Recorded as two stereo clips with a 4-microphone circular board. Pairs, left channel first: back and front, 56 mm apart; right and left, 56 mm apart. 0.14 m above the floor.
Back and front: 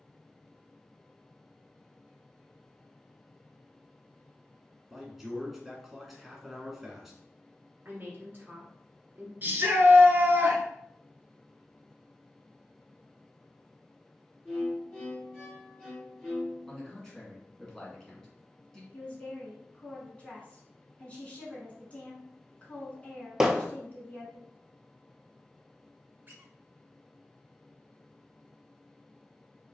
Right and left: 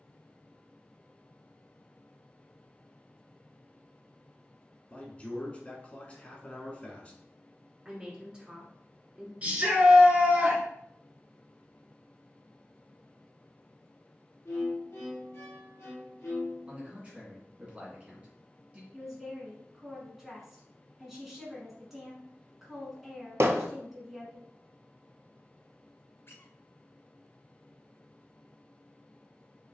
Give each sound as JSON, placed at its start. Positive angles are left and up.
{"t": 4.9, "sound": "a man speaking", "azimuth_deg": -80, "distance_m": 1.1}
{"t": 7.8, "sound": "a woman speaking", "azimuth_deg": 35, "distance_m": 1.5}
{"t": 9.4, "sound": "a shout", "azimuth_deg": 40, "distance_m": 1.6}
{"t": 14.4, "sound": "a violin", "azimuth_deg": -110, "distance_m": 1.9}
{"t": 16.7, "sound": "a man speaking", "azimuth_deg": 115, "distance_m": 1.8}
{"t": 18.9, "sound": "a woman speaking", "azimuth_deg": 165, "distance_m": 1.5}
{"t": 23.4, "sound": "hammering", "azimuth_deg": 80, "distance_m": 0.7}
{"t": 26.3, "sound": "a squeak", "azimuth_deg": -50, "distance_m": 0.9}